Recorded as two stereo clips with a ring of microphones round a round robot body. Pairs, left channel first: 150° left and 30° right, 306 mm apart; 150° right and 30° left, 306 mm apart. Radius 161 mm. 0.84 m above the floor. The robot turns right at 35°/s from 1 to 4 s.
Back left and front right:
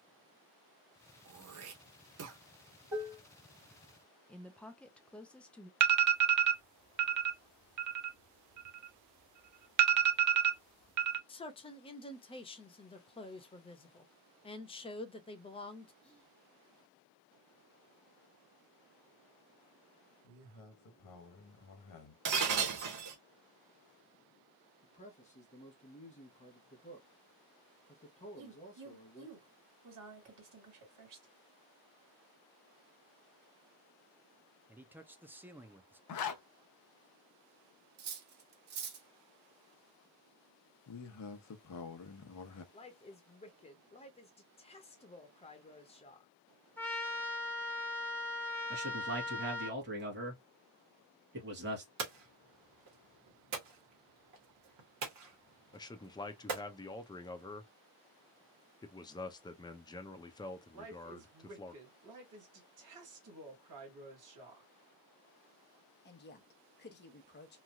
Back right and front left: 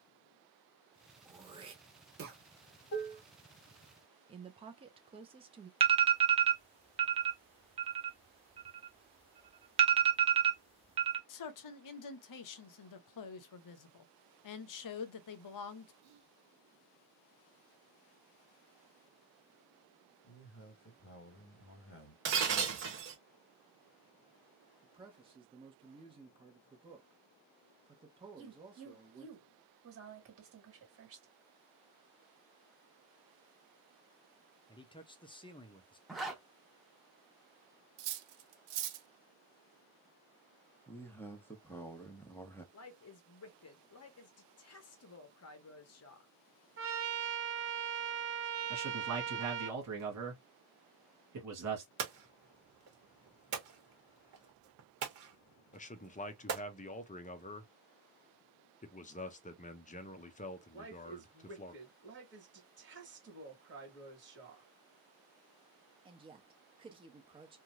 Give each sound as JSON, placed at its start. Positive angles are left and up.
{"t": 1.2, "sound": "throat clearing", "azimuth_deg": -50, "distance_m": 0.6}
{"t": 2.9, "sound": "dishes clattering", "azimuth_deg": -110, "distance_m": 1.5}
{"t": 4.3, "sound": "a woman speaking", "azimuth_deg": 70, "distance_m": 0.6}
{"t": 5.8, "sound": "an alarm", "azimuth_deg": -40, "distance_m": 0.6}
{"t": 11.3, "sound": "a man speaking", "azimuth_deg": -140, "distance_m": 0.6}
{"t": 16.0, "sound": "whispering", "azimuth_deg": 65, "distance_m": 1.3}
{"t": 20.2, "sound": "a man speaking", "azimuth_deg": 165, "distance_m": 1.3}
{"t": 22.2, "sound": "breaking glass", "azimuth_deg": -15, "distance_m": 0.8}
{"t": 24.8, "sound": "a man speaking", "azimuth_deg": 95, "distance_m": 1.0}
{"t": 28.4, "sound": "a woman speaking", "azimuth_deg": -15, "distance_m": 1.8}
{"t": 34.7, "sound": "a man speaking", "azimuth_deg": -105, "distance_m": 0.6}
{"t": 36.1, "sound": "a zipper", "azimuth_deg": 120, "distance_m": 0.6}
{"t": 38.0, "sound": "cutlery clinking", "azimuth_deg": 30, "distance_m": 0.6}
{"t": 40.9, "sound": "a man speaking", "azimuth_deg": 130, "distance_m": 0.8}
{"t": 42.7, "sound": "a woman speaking", "azimuth_deg": -145, "distance_m": 0.7}
{"t": 46.8, "sound": "a trumpet", "azimuth_deg": 70, "distance_m": 0.9}
{"t": 48.7, "sound": "a man speaking", "azimuth_deg": 15, "distance_m": 1.6}
{"t": 52.0, "sound": "hammering", "azimuth_deg": 5, "distance_m": 1.2}
{"t": 55.7, "sound": "a man speaking", "azimuth_deg": -155, "distance_m": 0.5}
{"t": 60.7, "sound": "a woman speaking", "azimuth_deg": -20, "distance_m": 1.8}
{"t": 66.0, "sound": "a woman speaking", "azimuth_deg": 100, "distance_m": 0.9}